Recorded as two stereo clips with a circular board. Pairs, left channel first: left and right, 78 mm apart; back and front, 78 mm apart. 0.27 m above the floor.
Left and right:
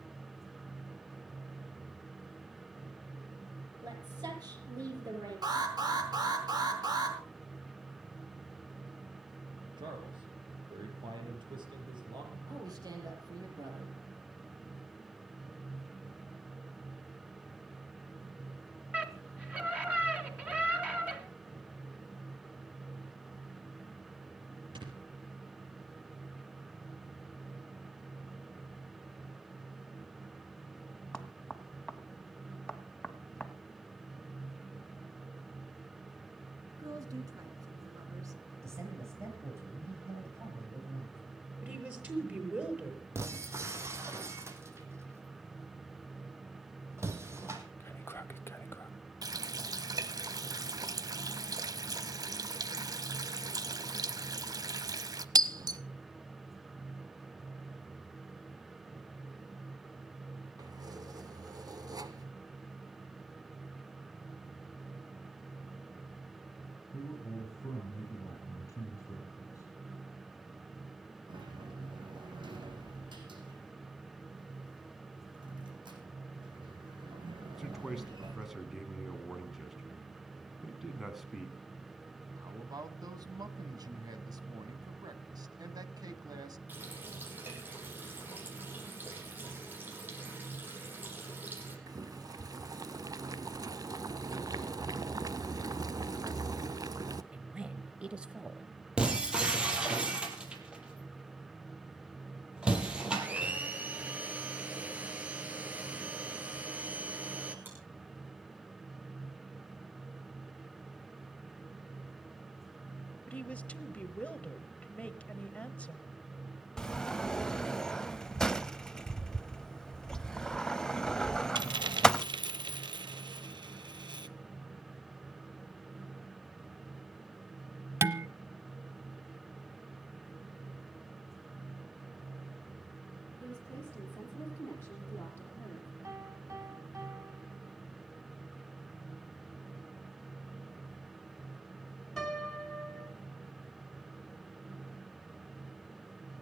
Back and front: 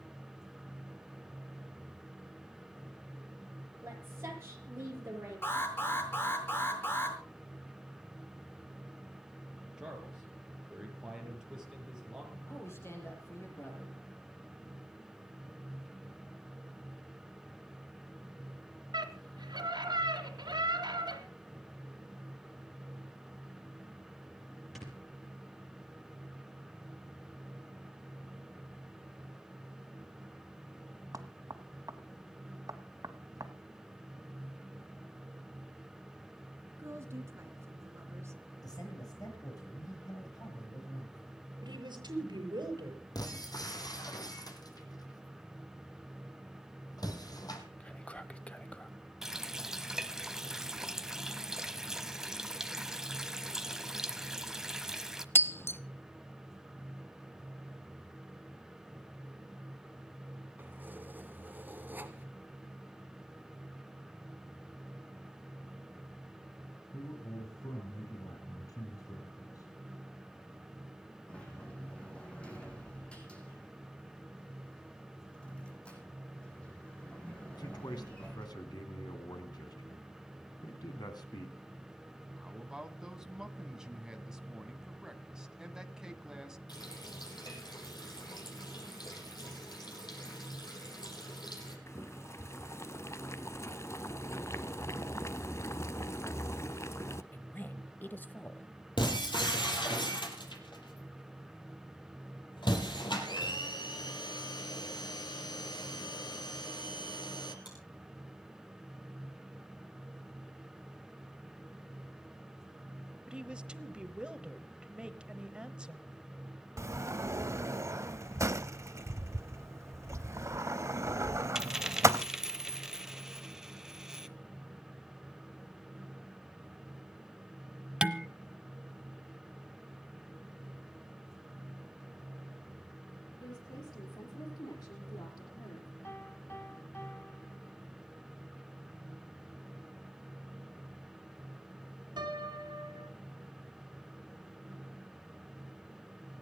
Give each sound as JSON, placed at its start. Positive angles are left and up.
{"t": 3.8, "sound": "a woman speaking", "azimuth_deg": -60, "distance_m": 7.0}
{"t": 5.4, "sound": "an alarm", "azimuth_deg": -120, "distance_m": 7.5}
{"t": 9.8, "sound": "a man speaking", "azimuth_deg": -80, "distance_m": 5.5}
{"t": 12.5, "sound": "a woman speaking", "azimuth_deg": -125, "distance_m": 6.5}
{"t": 18.9, "sound": "a scream", "azimuth_deg": -20, "distance_m": 4.0}
{"t": 24.8, "sound": "snoring", "azimuth_deg": -90, "distance_m": 6.5}
{"t": 31.1, "sound": "knocking", "azimuth_deg": 15, "distance_m": 1.6}
{"t": 36.8, "sound": "a woman speaking", "azimuth_deg": -50, "distance_m": 2.5}
{"t": 38.6, "sound": "a man speaking", "azimuth_deg": -145, "distance_m": 8.5}
{"t": 41.6, "sound": "a woman speaking", "azimuth_deg": -20, "distance_m": 6.5}
{"t": 43.1, "sound": "breaking glass", "azimuth_deg": -145, "distance_m": 2.5}
{"t": 47.8, "sound": "whispering", "azimuth_deg": 115, "distance_m": 1.2}
{"t": 49.2, "sound": "a running tap", "azimuth_deg": -80, "distance_m": 1.0}
{"t": 55.4, "sound": "breaking glass", "azimuth_deg": -120, "distance_m": 0.6}
{"t": 60.6, "sound": "keys jangling", "azimuth_deg": -65, "distance_m": 1.3}
{"t": 66.9, "sound": "a man speaking", "azimuth_deg": 140, "distance_m": 6.5}
{"t": 71.3, "sound": "a sliding door", "azimuth_deg": -105, "distance_m": 4.5}
{"t": 77.5, "sound": "a man speaking", "azimuth_deg": -175, "distance_m": 2.5}
{"t": 82.4, "sound": "a man speaking", "azimuth_deg": -80, "distance_m": 1.8}
{"t": 86.7, "sound": "a running tap", "azimuth_deg": -155, "distance_m": 6.5}
{"t": 91.9, "sound": "boiling", "azimuth_deg": -130, "distance_m": 0.8}
{"t": 97.3, "sound": "a woman speaking", "azimuth_deg": -150, "distance_m": 1.0}
{"t": 99.0, "sound": "breaking glass", "azimuth_deg": -165, "distance_m": 4.5}
{"t": 103.2, "sound": "a blender", "azimuth_deg": -160, "distance_m": 2.5}
{"t": 107.7, "sound": "chewing", "azimuth_deg": -155, "distance_m": 8.0}
{"t": 113.3, "sound": "a woman speaking", "azimuth_deg": 50, "distance_m": 0.9}
{"t": 116.8, "sound": "a sliding door", "azimuth_deg": 15, "distance_m": 0.6}
{"t": 121.5, "sound": "a dropped coin", "azimuth_deg": -85, "distance_m": 0.8}
{"t": 128.0, "sound": "dishes clattering", "azimuth_deg": -70, "distance_m": 0.7}
{"t": 133.4, "sound": "a woman speaking", "azimuth_deg": 155, "distance_m": 9.0}
{"t": 136.0, "sound": "a piano", "azimuth_deg": -130, "distance_m": 1.6}
{"t": 142.2, "sound": "a piano", "azimuth_deg": 5, "distance_m": 2.0}